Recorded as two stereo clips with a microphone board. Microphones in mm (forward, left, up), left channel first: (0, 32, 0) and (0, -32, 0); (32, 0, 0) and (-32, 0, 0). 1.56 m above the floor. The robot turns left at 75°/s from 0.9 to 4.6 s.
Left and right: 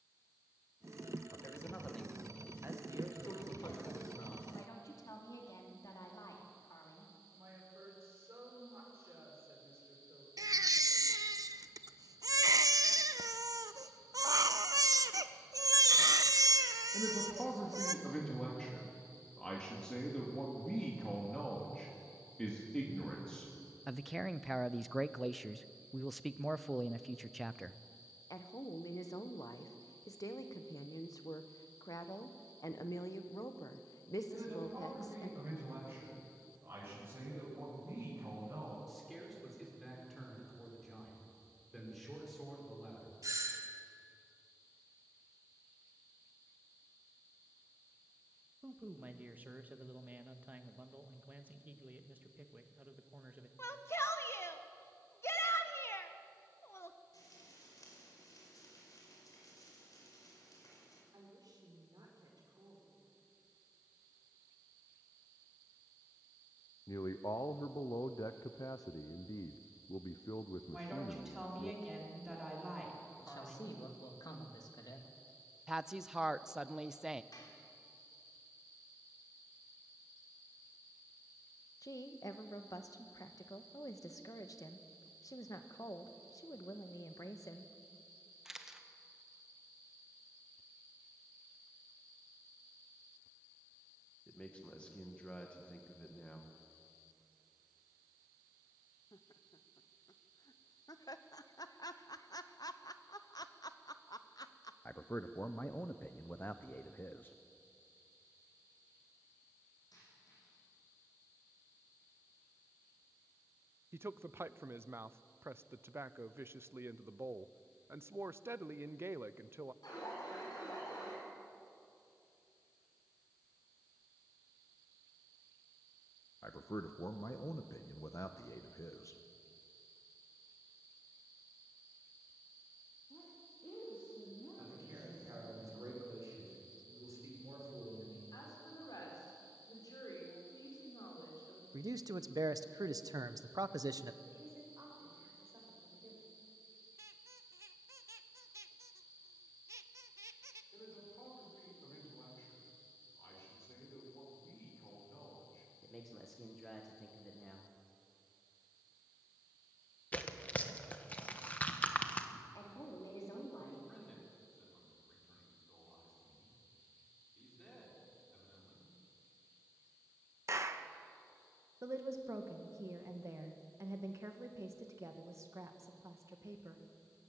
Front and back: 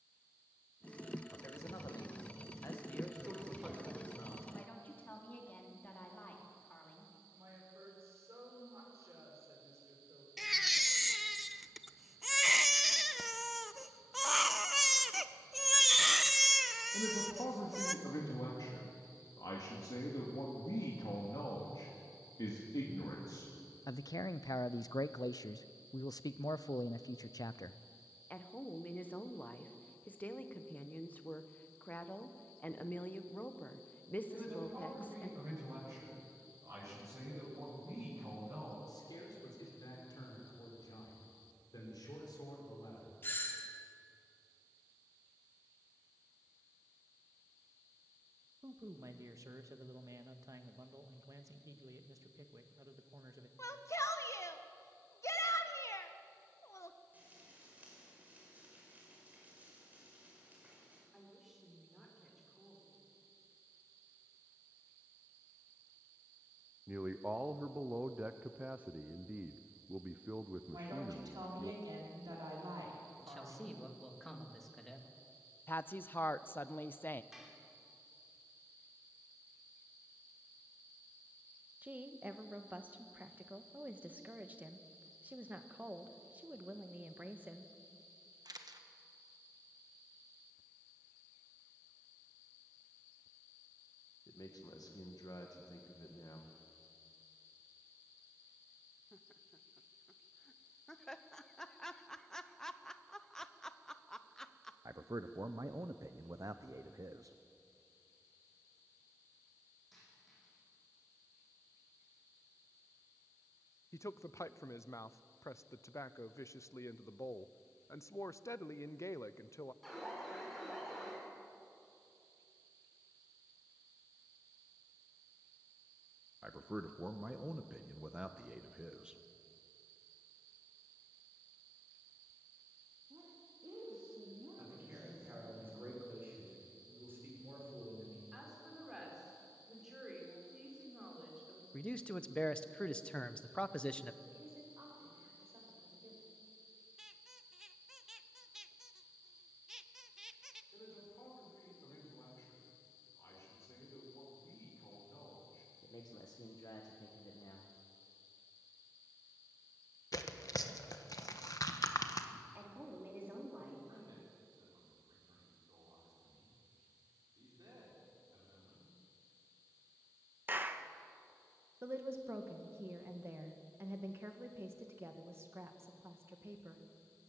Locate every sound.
1.3 s a man speaking: 60° left, 1.5 m; by 4.1 s 145° right, 1.5 m
3.1 s a man speaking: 140° left, 5 m; by 4.4 s 40° left, 5 m
4.5 s a woman speaking: 70° left, 2.5 m; by 7.1 s 65° left, 2.5 m
7.3 s a woman speaking: 135° right, 5.5 m
10.4 s a baby crying: 95° right, 0.7 m
16.9 s a man speaking: 15° left, 2 m
23.9 s a man speaking: straight ahead, 0.5 m
28.3 s a woman speaking: 65° left, 1.2 m
34.3 s a man speaking: 140° right, 7.5 m
38.9 s a man speaking: straight ahead, 6 m
43.2 s a doorbell: 55° right, 2 m
48.6 s a man speaking: 150° right, 1.3 m
53.6 s a shout: 40° left, 1.3 m
57.1 s frying: 115° left, 5.5 m
61.1 s a woman speaking: 95° right, 5 m
66.9 s a man speaking: 115° left, 0.6 m
70.7 s a woman speaking: 175° right, 4.5 m
73.2 s a man speaking: 85° left, 2 m
75.7 s a woman speaking: 10° right, 0.5 m
77.3 s dishes clattering: 95° left, 2.5 m
81.8 s a woman speaking: 115° left, 1.3 m
88.5 s a camera shutter: 175° right, 1.3 m
94.3 s a man speaking: 20° left, 1.5 m
99.1 s laughter: 80° left, 1.0 m
104.8 s a man speaking: 150° left, 0.6 m
109.9 s a dropped coin: 90° left, 9 m
113.9 s a man speaking: 40° right, 0.5 m
119.8 s an alarm: 90° left, 6.5 m
126.4 s a man speaking: 105° left, 0.8 m
133.1 s a woman speaking: 145° left, 3 m
134.6 s a man speaking: 125° right, 6 m
138.3 s a woman speaking: 100° left, 5 m
141.7 s a man speaking: 75° right, 0.7 m
144.2 s a woman speaking: 135° right, 6 m
147.0 s a squeak: 100° right, 0.7 m
150.7 s a man speaking: 45° left, 5.5 m
155.8 s a man speaking: 5° left, 1.3 m
160.1 s tearing paper: 25° left, 1.2 m
162.6 s a woman speaking: 120° left, 4 m
163.9 s a man speaking: 170° left, 5.5 m
170.5 s a clap: 125° right, 1.1 m
171.8 s a woman speaking: 130° right, 1.9 m